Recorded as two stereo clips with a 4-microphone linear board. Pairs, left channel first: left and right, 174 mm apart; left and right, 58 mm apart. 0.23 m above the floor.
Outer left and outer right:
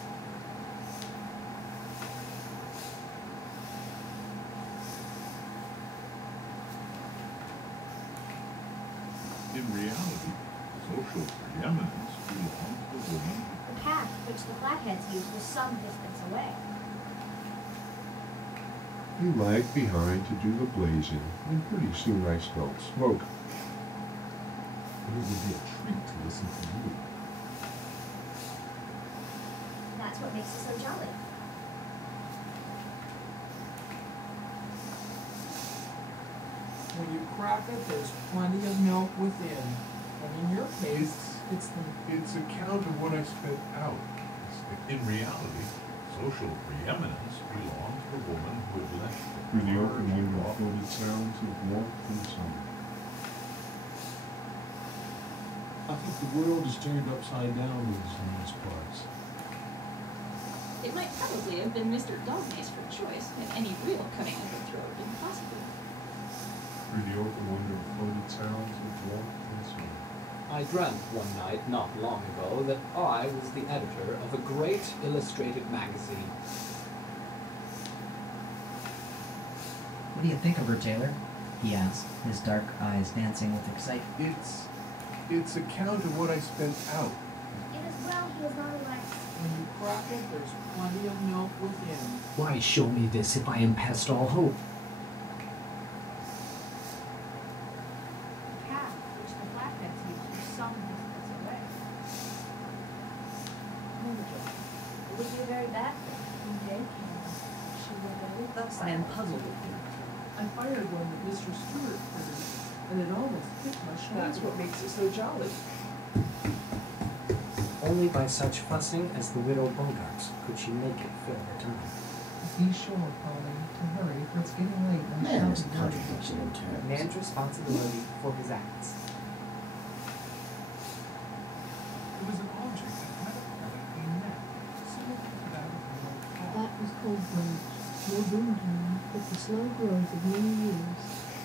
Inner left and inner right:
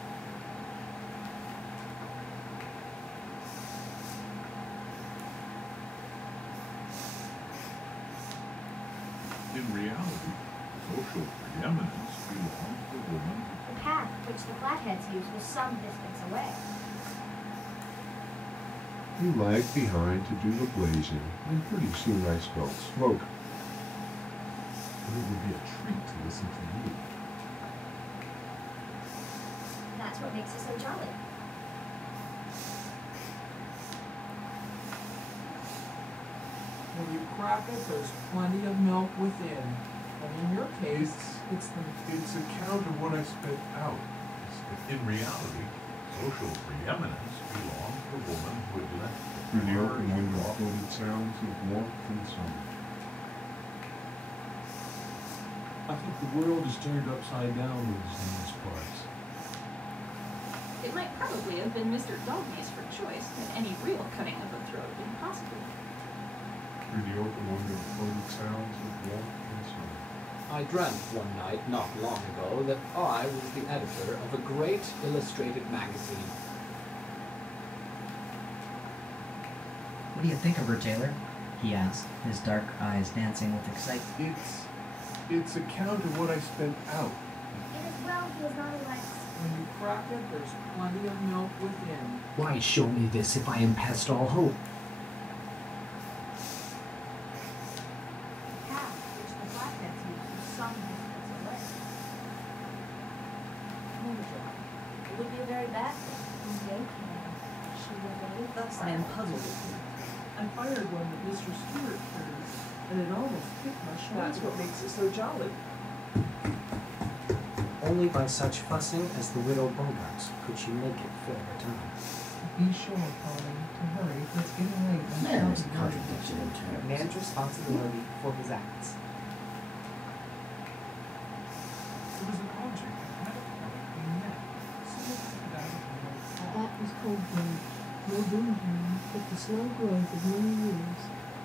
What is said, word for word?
In reality, social preeminence belongs to the woman. The path which the Flatheads use was some distance away. He lagged behind to do the blazing, and pretty soon I smelled smoke. But it would be a treat to listen to you. That's what makes it so jolly. When you crack it, there's plenty of milk within. And in your case, it's, it's the... It's a count of what I spit out. In reality, social preeminence belongs to the woman who had left the through the open window floated sounds of warmth and summer. I think the world is turned upside down in these parts. It might probably have been Mister Dogme's for choice, and any real cutting of the throat impossible. Through the open window floated sounds of warmth and summer. I dreamt one night, not long ago, that I was the editor of a great illustrated magazine. What do you think of her, Taylor? He asked, his dark eyes dancing with excitement. It's... it's a count of what I spent out. It is well he is not allowed. When you crack it, there's plenty of milk within. Why show me this if I am past all hope? I am puzzled with you. I fired one that Mister Stewart fired, and it almost hit my shoulder. That's what makes it so jolly. Only by such fussing as the widow Bogarts could she make it fill her time. Be sure, Polly, to hurry. It's getting late. Man is contradiction in terms. Man's responsibility for his acts. It was an object that had a perfectly net. So it took it out of the whole. That was cold blood. No boom time, but the slow growth of many years.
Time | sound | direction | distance
9.5 | a man speaking | centre (ahead or behind) | 1.0 m
13.7 | a woman speaking | 25° right (ahead or behind) | 1.8 m
19.2 | a man speaking | 5° right (ahead or behind) | 1.2 m
25.1 | a man speaking | 20° right (ahead or behind) | 1.9 m
30.0 | a woman speaking | 15° left (ahead or behind) | 1.2 m
36.9 | a woman speaking | 15° right (ahead or behind) | 1.9 m
40.9 | a man speaking | 10° left (ahead or behind) | 1.5 m
44.9 | a man speaking | 20° left (ahead or behind) | 1.4 m
49.5 | a man speaking | 35° right (ahead or behind) | 1.6 m
55.9 | a man speaking | 25° right (ahead or behind) | 1.5 m
60.8 | a woman speaking | 30° right (ahead or behind) | 1.2 m
66.9 | a man speaking | 20° left (ahead or behind) | 1.1 m
70.5 | a man speaking | 20° left (ahead or behind) | 1.3 m
80.2 | a man speaking | 15° left (ahead or behind) | 1.7 m
84.2 | a man speaking | 20° right (ahead or behind) | 1.1 m
87.7 | a woman speaking | 30° right (ahead or behind) | 1.7 m
89.3 | a woman speaking | centre (ahead or behind) | 1.6 m
92.4 | a man speaking | 20° left (ahead or behind) | 1.1 m
98.5 | a woman speaking | 5° right (ahead or behind) | 1.6 m
104.0 | a woman speaking | 10° left (ahead or behind) | 1.2 m
106.4 | a woman speaking | 15° left (ahead or behind) | 1.8 m
108.5 | a man speaking | centre (ahead or behind) | 1.4 m
110.4 | a woman speaking | 25° right (ahead or behind) | 1.0 m
114.1 | a woman speaking | 35° left (ahead or behind) | 1.1 m
116.2 | running footsteps | 30° right (ahead or behind) | 1.2 m
117.8 | a man speaking | 10° left (ahead or behind) | 1.3 m
122.4 | a woman speaking | 25° right (ahead or behind) | 1.0 m
125.2 | a man speaking | 30° right (ahead or behind) | 1.6 m
126.8 | a man speaking | 15° left (ahead or behind) | 1.0 m
132.2 | a man speaking | 10° right (ahead or behind) | 1.3 m
136.5 | a woman speaking | 5° left (ahead or behind) | 1.0 m